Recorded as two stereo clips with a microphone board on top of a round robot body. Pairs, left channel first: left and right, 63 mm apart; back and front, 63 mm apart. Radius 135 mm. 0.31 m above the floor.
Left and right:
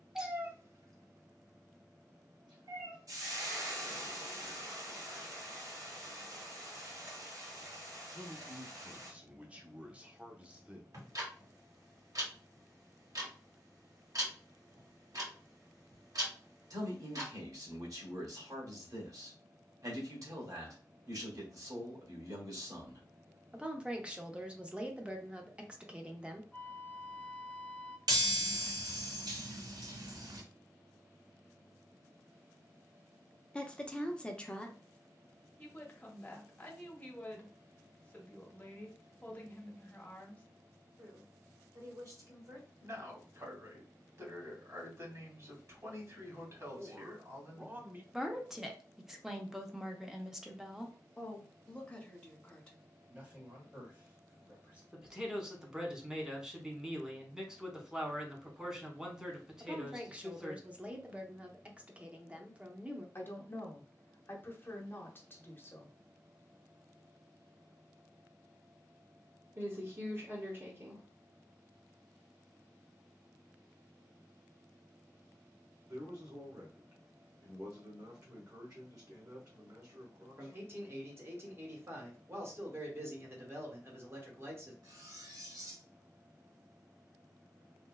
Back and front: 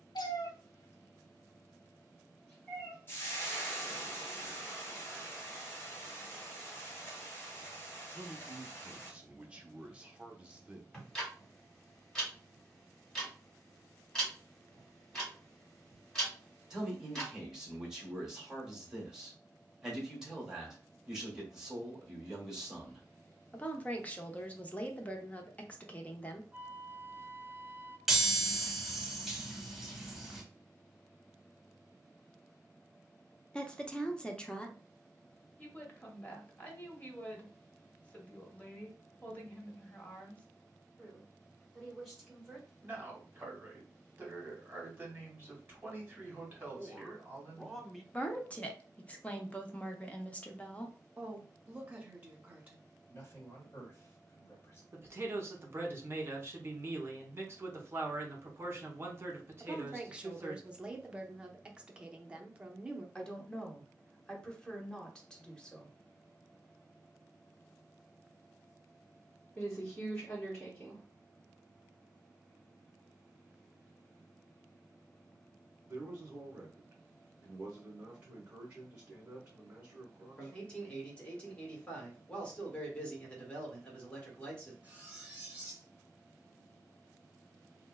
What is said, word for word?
Little blue pipes in which you were as hard as thin. Tell me any case in which you were as hard as this, and if you tell that, you shall get the soul of your youngest son. Upon Frank's shoulders was laid the burden of extricating them. That's the town, said Trot. He would come back. I knew he would, said the old lady, holding him in her arms. Really? Did he wish to convert? Now, Cartwright, there are the names of twenty-three hotels or here, all in wrong me. Burnt it, exclaimed both Margaret and Mister Bell. Oh, look at her, dear Carton. Nothing on earth represents. The potatoes that the bread is made of should be mealy and mixed with the flour in the proportion of one third of potatoes. Upon Frank's shoulders was laid the burden of extricating them from numerous. I don't know. I prefer not to do so. It is a huge undertaking. There was his own record. And was it enough to encourage him to stand up to the master of crops? From eighteen eighty to eighteen eighty-five, while still very busy in the development of his electric light system.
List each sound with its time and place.
0.1 s a cat meowing: 170° right, 0.6 m; by 3.2 s 95° right, 2 m
3.1 s frying: 120° right, 1.3 m
8.1 s a man speaking: 45° right, 0.9 m
10.9 s ticking: 100° right, 2.5 m
16.7 s a man speaking: 80° right, 1.7 m
23.5 s a woman speaking: 145° right, 0.9 m
26.5 s a flute: 50° left, 0.7 m
28.1 s a chime: 85° right, 1.0 m
33.5 s a woman speaking: 135° left, 0.9 m
35.6 s a woman speaking: 140° left, 1.4 m
41.0 s a woman speaking: 90° right, 2 m
42.8 s a man speaking: 60° right, 2 m
46.8 s a man speaking: 90° right, 0.9 m
48.1 s a woman speaking: 165° right, 0.9 m
51.2 s a woman speaking: 35° left, 1.0 m
53.1 s a man speaking: 150° right, 1.8 m
54.9 s a man speaking: 15° right, 1.3 m
59.6 s a woman speaking: 50° right, 0.9 m
63.1 s a woman speaking: 110° left, 1.2 m
69.5 s a woman speaking: 110° right, 1.7 m
75.9 s a man speaking: 65° right, 1.5 m
80.4 s a man speaking: 115° right, 1.6 m
84.8 s cutlery clinking: 70° right, 1.4 m